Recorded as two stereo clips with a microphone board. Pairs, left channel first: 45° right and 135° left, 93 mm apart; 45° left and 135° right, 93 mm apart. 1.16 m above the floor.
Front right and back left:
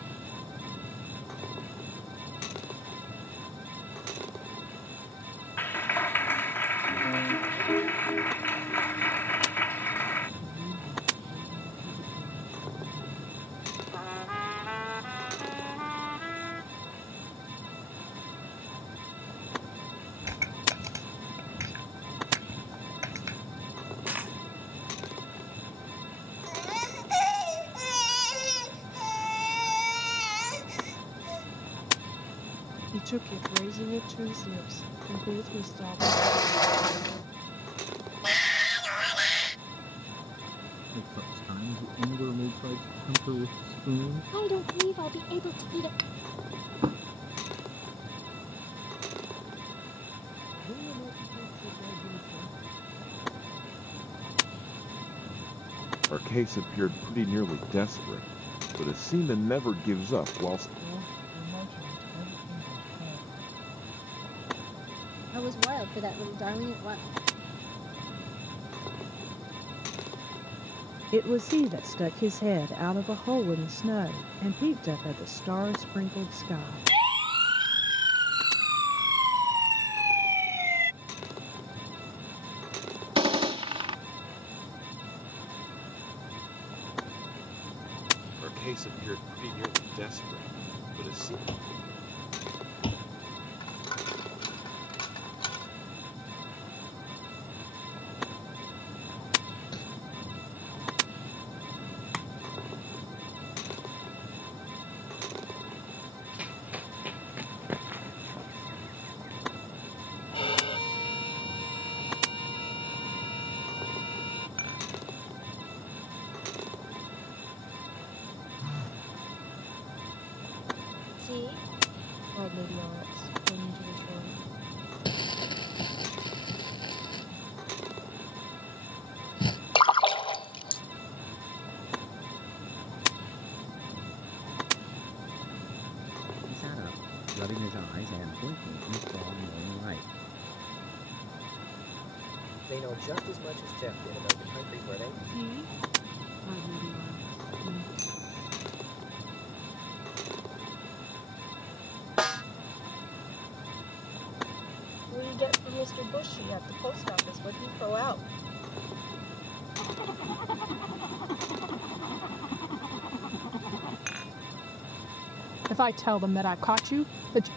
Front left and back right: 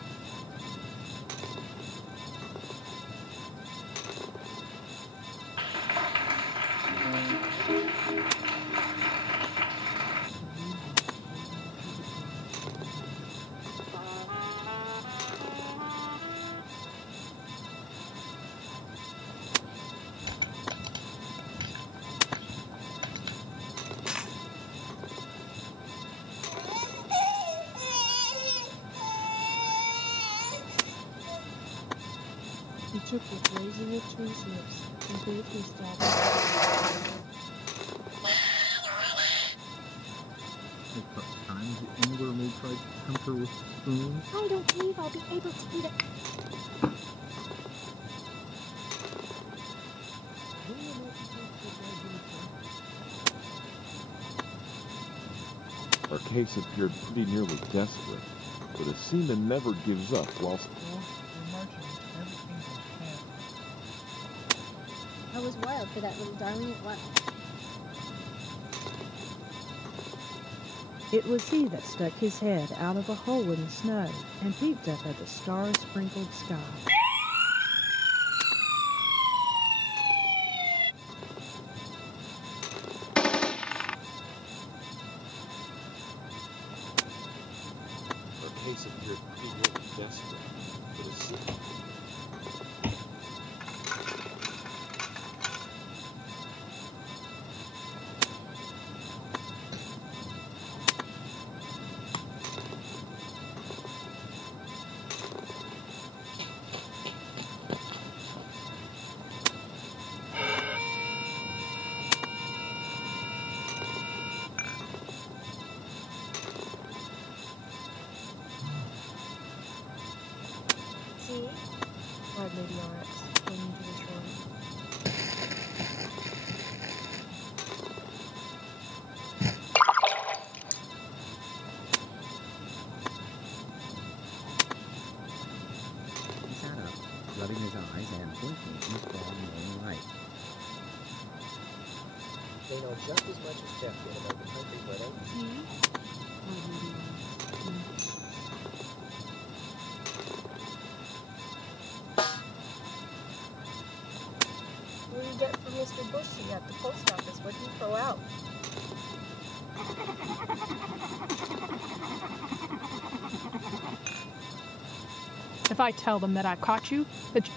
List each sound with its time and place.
5.6 s a clap: 110° right
10.4 s a woman speaking: 145° left
13.9 s a trumpet: 140° right
20.2 s a pop: 170° right
24.1 s a dropped coin: 160° left
26.5 s a baby crying: 135° right
32.9 s a woman speaking: 135° right
36.0 s a sliding door: 5° right
38.2 s a shout: 135° right
40.9 s a man speaking: 150° left
44.3 s a woman speaking: 75° right
46.0 s tapping: 120° left
50.6 s a man speaking: 100° right
56.1 s a man speaking: 20° left
60.8 s a woman speaking: 145° left
65.3 s a woman speaking: 90° left
71.1 s a woman speaking: straight behind
76.9 s a siren: 155° left; by 80.9 s 165° right
83.2 s a gunshot: 125° left
88.4 s a man speaking: 145° right
91.5 s an alarm clock: 65° right
93.6 s a dropped coin: 35° right
99.7 s crumpling: 85° right
102.1 s chopping: 45° left
106.3 s running footsteps: 150° right; by 109.4 s 165° right
110.3 s a violin: 60° right
114.6 s dishes clattering: 115° left
118.6 s a phone buzzing: 130° right
121.2 s a woman speaking: 110° left
125.0 s crumpling: 75° right
129.8 s a splash: 25° right
136.5 s a man speaking: straight behind
142.7 s a man speaking: 105° right
145.2 s a woman speaking: 150° right
147.9 s a bicycle bell: 175° right
152.2 s a snare drum: 55° left
155.1 s a woman speaking: 85° right
159.8 s a zipper: 75° right
164.1 s dishes clattering: 140° right
165.7 s a woman speaking: 150° left